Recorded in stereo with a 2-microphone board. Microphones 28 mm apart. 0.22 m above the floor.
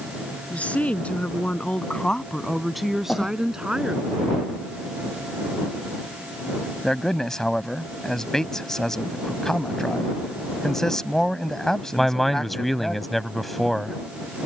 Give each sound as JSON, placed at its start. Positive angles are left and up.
{"t": 0.5, "sound": "a woman speaking", "side_deg": 65}
{"t": 3.1, "sound": "a cough", "side_deg": 30}
{"t": 6.8, "sound": "a man speaking", "side_deg": 20}
{"t": 12.0, "sound": "a man speaking", "side_deg": 5}